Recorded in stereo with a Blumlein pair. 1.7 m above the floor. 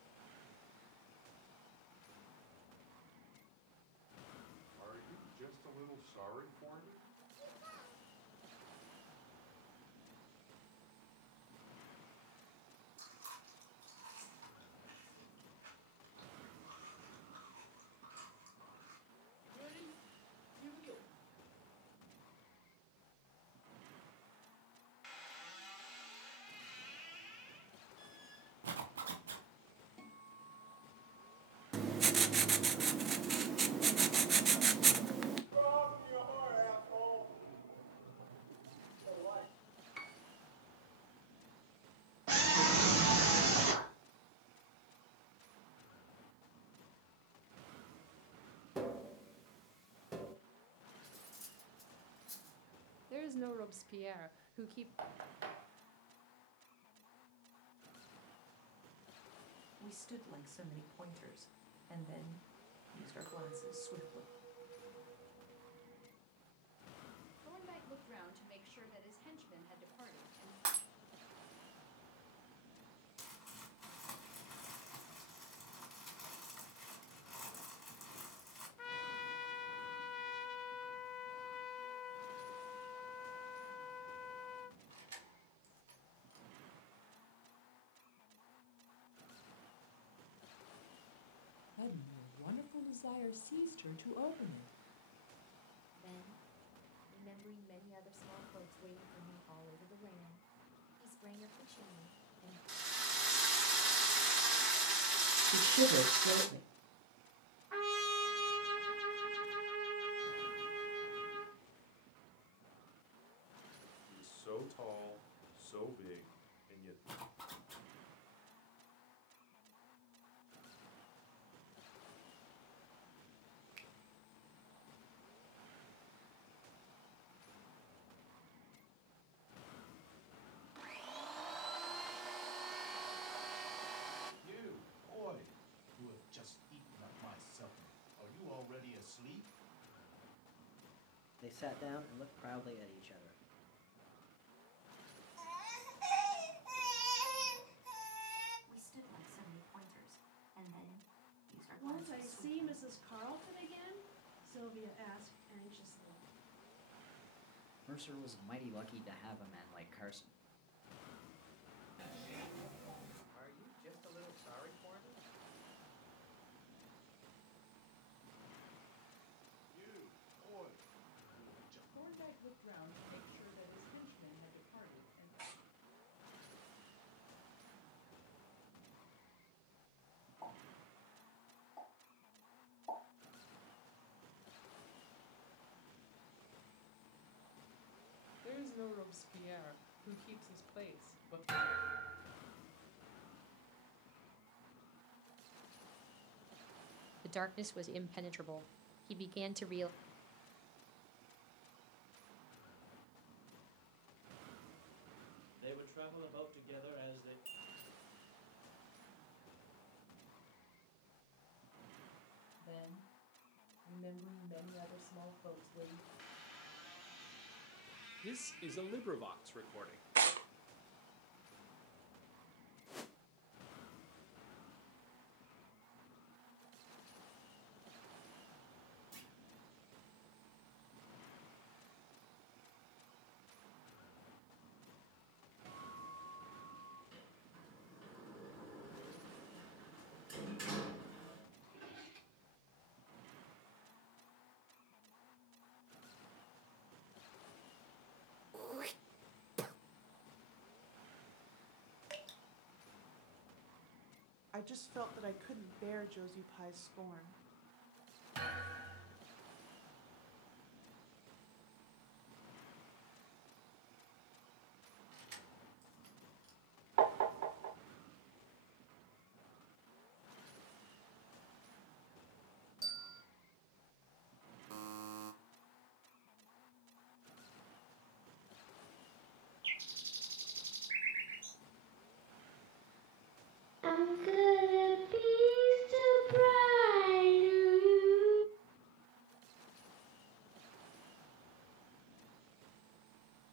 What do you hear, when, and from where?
4.8 s a man speaking: 40° right, 3.5 m
7.3 s a child speaking: 20° right, 3.5 m
13.0 s chewing: 65° right, 2.5 m
19.4 s a child speaking: 20° right, 3.5 m
25.0 s a squeak: 5° left, 4.5 m
28.6 s a zipper: 65° right, 1.3 m
30.0 s a guitar: 5° right, 1.6 m
31.7 s writing: 20° right, 0.6 m
35.5 s a shout: 70° right, 0.6 m
40.0 s a piano: 10° left, 1.3 m
42.3 s a scream: 45° right, 2 m
48.8 s tapping: 10° right, 0.9 m
51.0 s cutlery clinking: 5° left, 4 m
53.1 s a woman speaking: 35° right, 0.9 m
55.0 s knocking: 60° right, 1.3 m
59.8 s a woman speaking: 5° right, 2.5 m
63.2 s a clink: 30° right, 2 m
67.5 s a woman speaking: 15° right, 2.5 m
70.7 s breaking glass: 50° right, 2.5 m
73.2 s crumpling: 10° left, 4 m
78.8 s a trumpet: 25° left, 0.6 m
84.9 s keys jangling: 60° right, 2.0 m
91.8 s a woman speaking: 70° left, 0.6 m
96.0 s a woman speaking: 20° left, 1.8 m
102.7 s a drill: 35° right, 4.5 m
105.5 s a woman speaking: 60° right, 1.1 m
107.7 s a trumpet: 25° right, 3.5 m
114.1 s a man speaking: 45° left, 1.3 m
117.1 s a zipper: straight ahead, 1.9 m
123.8 s a finger snap: 35° right, 1.2 m
130.8 s a blender: 15° right, 0.9 m
134.4 s a man speaking: 25° right, 4.5 m
141.4 s a man speaking: 25° left, 1.0 m
145.4 s a baby crying: 40° right, 4 m
148.7 s a woman speaking: 25° right, 5 m
151.8 s a woman speaking: 40° right, 4 m
157.9 s a man speaking: 5° left, 1.5 m
162.0 s a zipper: 10° right, 2.5 m
163.3 s a man speaking: 5° left, 3.5 m
169.7 s a man speaking: 30° right, 2.5 m
171.9 s a woman speaking: 65° left, 0.7 m
175.4 s tearing paper: 35° right, 3.5 m
180.4 s a pop: 10° left, 4 m
188.4 s a woman speaking: 40° left, 1.4 m
191.5 s a thud: 5° right, 3.5 m
197.2 s a woman speaking: 20° right, 0.6 m
205.6 s a man speaking: 65° right, 1.3 m
207.4 s a chime: 40° right, 3 m
212.6 s a woman speaking: 40° left, 1.3 m
216.2 s a squeak: 15° right, 4.5 m
218.2 s a man speaking: straight ahead, 1.1 m
220.2 s tearing paper: 70° right, 0.6 m
222.9 s a whoosh: 10° left, 0.5 m
229.1 s a clunk: 30° right, 4.5 m
235.7 s a guitar: 35° right, 4 m
237.1 s a sliding door: 35° right, 5 m
241.6 s a drawer: 45° right, 3.5 m
248.5 s throat clearing: 15° right, 0.6 m
252.1 s dripping: 5° right, 1.7 m
254.5 s a woman speaking: 35° right, 1.4 m
258.4 s a thud: 40° right, 4 m
265.1 s keys jangling: 40° right, 2.5 m
267.0 s tapping: 55° right, 0.7 m
272.8 s a bell: 25° right, 3 m
274.7 s a buzzer: 50° right, 0.8 m
279.6 s a bird: 70° right, 1.3 m
283.8 s singing: 35° right, 0.5 m